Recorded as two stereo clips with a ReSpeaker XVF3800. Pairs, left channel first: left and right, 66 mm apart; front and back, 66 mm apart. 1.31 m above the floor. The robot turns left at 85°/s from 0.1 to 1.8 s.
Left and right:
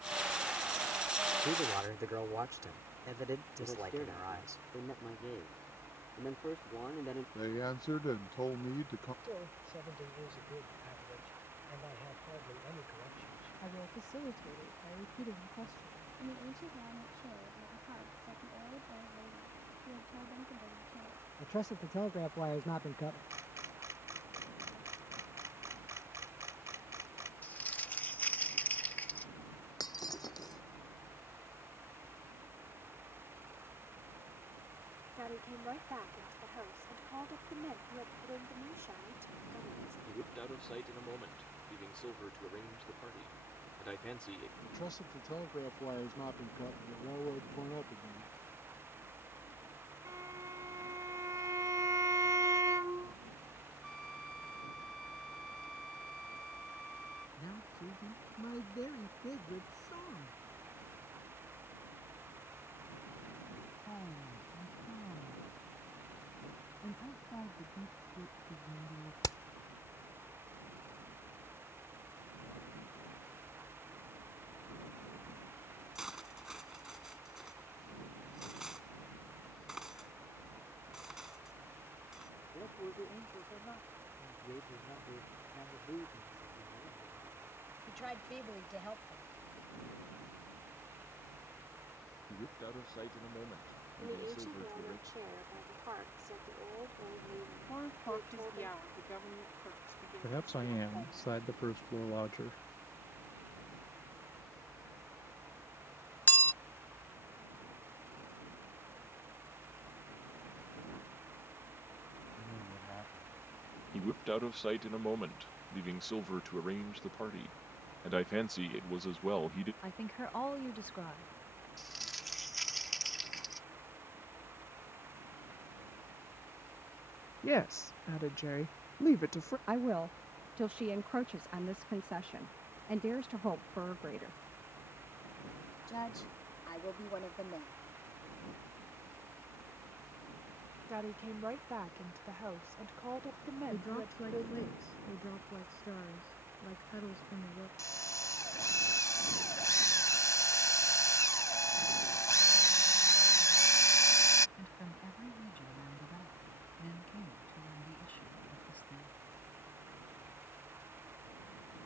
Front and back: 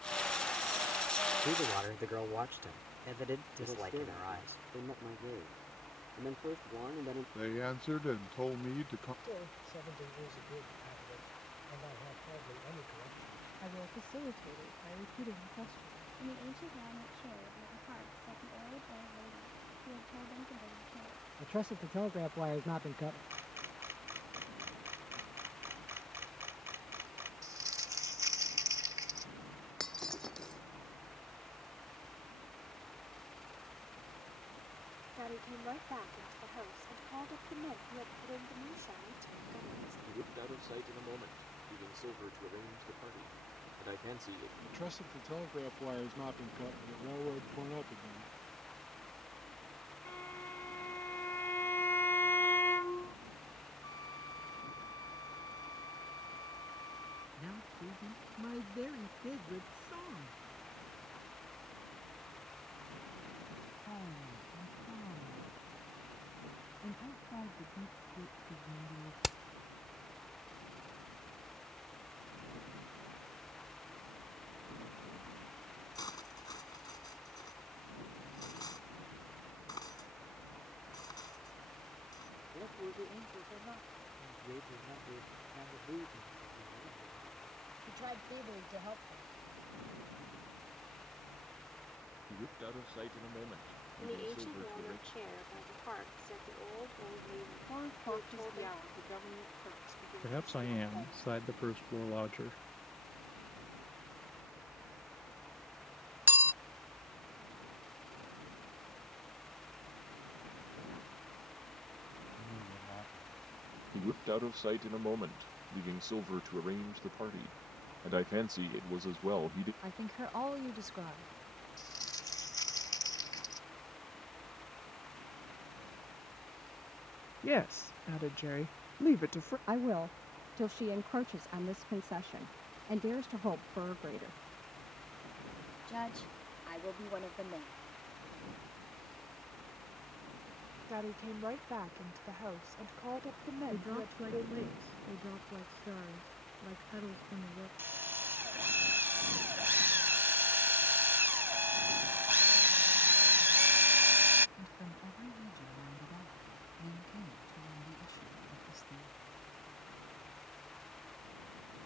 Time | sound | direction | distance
1.4 | a man speaking | 95° right | ?
3.6 | a man speaking | 160° left | ?
7.3 | a man speaking | 80° left | ?
9.2 | a man speaking | 15° right | ?
13.6 | a woman speaking | 70° left | ?
16.2 | a woman speaking | 100° right | ?
21.4 | a man speaking | 115° left | ?
23.3 | a camera shutter | 130° right | ?
27.4 | crumpling | 150° left | ?
29.8 | breaking glass | 80° left | ?
35.2 | a woman speaking | 140° right | ?
40.1 | a man speaking | 165° left | ?
44.6 | a man speaking | 95° left | ?
50.0 | a violin | 55° right | ?
53.8 | a flute | 5° left | ?
57.4 | a man speaking | 105° left | ?
63.9 | a woman speaking | 45° left | ?
69.2 | hammering | 95° left | ?
76.0 | cutlery clinking | 10° right | ?
82.5 | a man speaking | 130° left | ?
87.9 | a woman speaking | 175° left | ?
92.3 | a man speaking | 110° left | ?
94.0 | a woman speaking | 75° right | ?
97.7 | a woman speaking | 40° left | ?
100.2 | a man speaking | 70° left | ?
106.3 | a bell | 135° left | ?
112.4 | a man speaking | 5° left | ?
113.9 | a man speaking | straight behind | ?
119.8 | a woman speaking | 155° left | ?
121.8 | crumpling | straight ahead | ?
127.4 | a woman speaking | 50° left | ?
129.7 | a woman speaking | 155° right | ?
135.9 | a woman speaking | 80° left | ?
140.9 | a woman speaking | 140° right | ?
143.7 | a woman speaking | 130° left | ?
147.8 | a drill | 125° left | ?
154.6 | a woman speaking | 25° left | ?